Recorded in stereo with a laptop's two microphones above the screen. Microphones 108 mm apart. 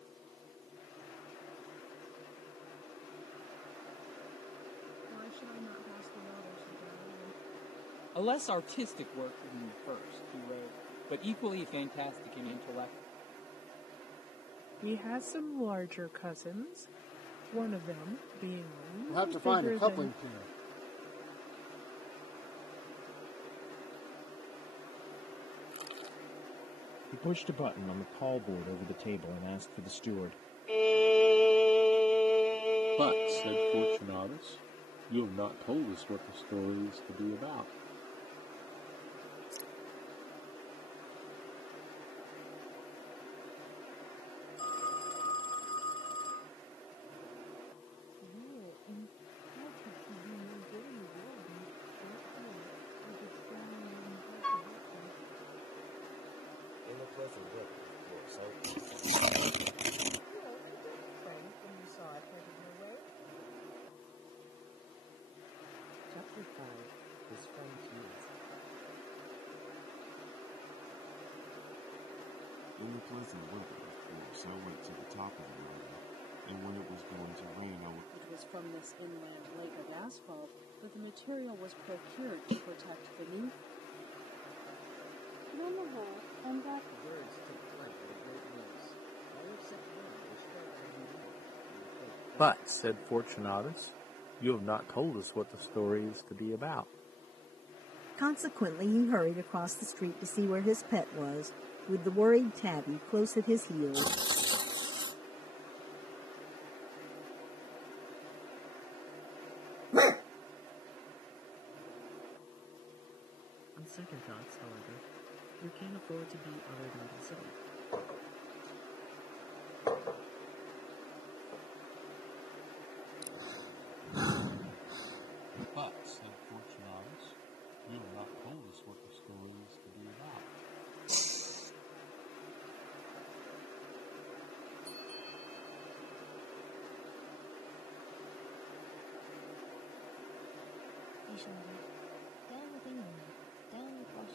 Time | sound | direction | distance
5.1 | a woman speaking | 40° right (ahead or behind) | ?
8.2 | a woman speaking | 70° left (ahead or behind) | ?
14.8 | a woman speaking | 20° right (ahead or behind) | ?
19.1 | a man speaking | 50° left (ahead or behind) | ?
25.7 | crushing | 60° right (ahead or behind) | ?
27.1 | a man speaking | 70° left (ahead or behind) | ?
30.7 | a violin | 10° left (ahead or behind) | ?
33.0 | a man speaking | 65° right (ahead or behind) | ?
39.5 | dripping | 30° left (ahead or behind) | ?
44.6 | a phone ringing | 50° left (ahead or behind) | ?
48.2 | a woman speaking | 75° left (ahead or behind) | ?
54.4 | a flute | 10° left (ahead or behind) | ?
56.9 | a man speaking | 70° right (ahead or behind) | ?
58.6 | tearing paper | 80° right | ?
60.3 | a woman speaking | 30° left (ahead or behind) | ?
66.1 | a woman speaking | 45° right (ahead or behind) | ?
72.8 | a man speaking | 75° right (ahead or behind) | ?
78.1 | a woman speaking | 50° right (ahead or behind) | ?
82.5 | a snare drum | 65° right (ahead or behind) | ?
85.5 | a woman speaking | 55° right (ahead or behind) | ?
86.9 | a man speaking | 35° left (ahead or behind) | ?
92.4 | a man speaking | 20° left (ahead or behind) | ?
98.2 | a woman speaking | 25° right (ahead or behind) | ?
103.9 | tearing paper | 45° right (ahead or behind) | ?
109.9 | a dog barking | 35° right (ahead or behind) | ?
113.8 | a man speaking | 10° left (ahead or behind) | ?
117.9 | a clink | 40° left (ahead or behind) | ?
123.2 | breathing | 40° right (ahead or behind) | ?
125.8 | a man speaking | 65° right (ahead or behind) | ?
131.1 | breaking glass | 80° right | ?
134.9 | a bell | 80° left | ?
141.3 | a woman speaking | 75° left (ahead or behind) | ?